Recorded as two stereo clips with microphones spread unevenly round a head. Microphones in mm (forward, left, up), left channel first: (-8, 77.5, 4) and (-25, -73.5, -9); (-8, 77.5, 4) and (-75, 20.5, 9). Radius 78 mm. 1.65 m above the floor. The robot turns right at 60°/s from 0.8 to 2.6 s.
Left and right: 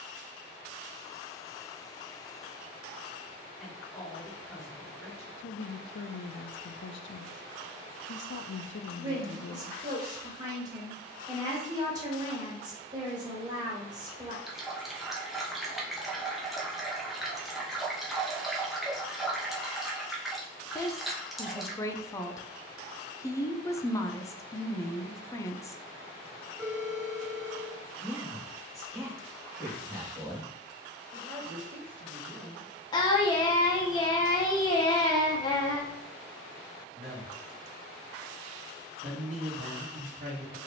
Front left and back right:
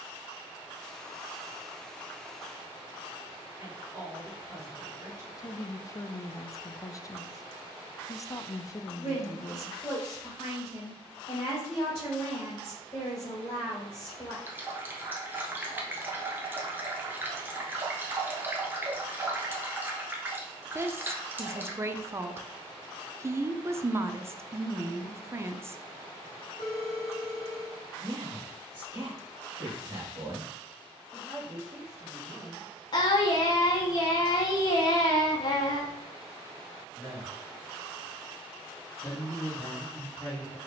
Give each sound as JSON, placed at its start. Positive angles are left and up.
{"t": 3.6, "sound": "a woman speaking", "azimuth_deg": 160, "distance_m": 2.5}
{"t": 5.4, "sound": "a woman speaking", "azimuth_deg": 95, "distance_m": 0.5}
{"t": 9.0, "sound": "a woman speaking", "azimuth_deg": -30, "distance_m": 1.7}
{"t": 14.5, "sound": "a running tap", "azimuth_deg": 170, "distance_m": 1.0}
{"t": 20.8, "sound": "a woman speaking", "azimuth_deg": 155, "distance_m": 0.6}
{"t": 26.6, "sound": "a phone ringing", "azimuth_deg": -15, "distance_m": 1.9}
{"t": 28.0, "sound": "a man speaking", "azimuth_deg": 175, "distance_m": 1.8}
{"t": 31.1, "sound": "a woman speaking", "azimuth_deg": -60, "distance_m": 1.6}
{"t": 32.9, "sound": "singing", "azimuth_deg": 40, "distance_m": 0.8}
{"t": 37.0, "sound": "a man speaking", "azimuth_deg": -45, "distance_m": 1.4}